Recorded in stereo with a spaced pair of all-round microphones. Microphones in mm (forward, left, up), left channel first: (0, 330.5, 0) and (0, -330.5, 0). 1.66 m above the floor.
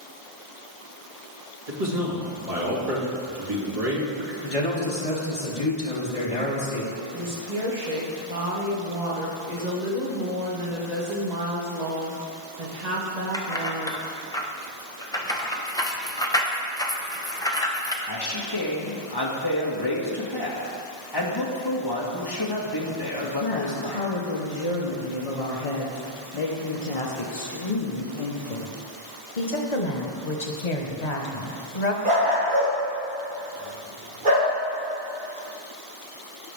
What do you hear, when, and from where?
1.7 s a man speaking: 65° right (ahead or behind), 2.5 m
4.4 s a man speaking: 65° left (ahead or behind), 2.5 m
7.1 s a woman speaking: 80° right, 1.6 m
13.3 s keys jangling: 5° left (ahead or behind), 0.8 m
18.1 s a man speaking: 35° left (ahead or behind), 2.0 m
23.2 s a woman speaking: 60° left (ahead or behind), 1.1 m
29.4 s a woman speaking: 80° left, 1.5 m
32.0 s a dog barking: 50° right (ahead or behind), 3.5 m